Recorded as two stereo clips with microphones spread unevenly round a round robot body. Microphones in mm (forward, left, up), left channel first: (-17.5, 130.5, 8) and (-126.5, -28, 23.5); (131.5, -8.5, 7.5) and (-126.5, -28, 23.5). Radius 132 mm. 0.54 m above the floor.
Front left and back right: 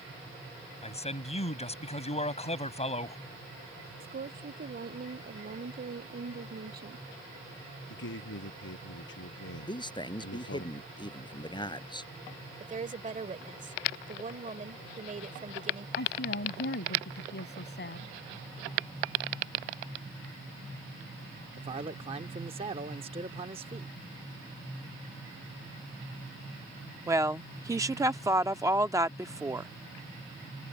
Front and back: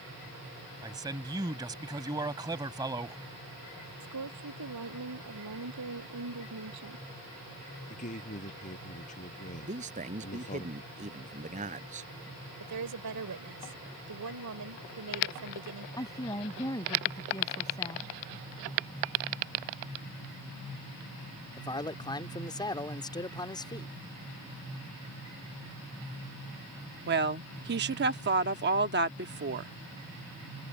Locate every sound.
0.8 s a man speaking: 110° left
4.0 s a woman speaking: 160° right
7.9 s a man speaking: 65° left
9.7 s a man speaking: 120° left
12.6 s a woman speaking: 170° right
16.0 s a woman speaking: 80° left
21.6 s a man speaking: 65° right
27.1 s a woman speaking: 165° left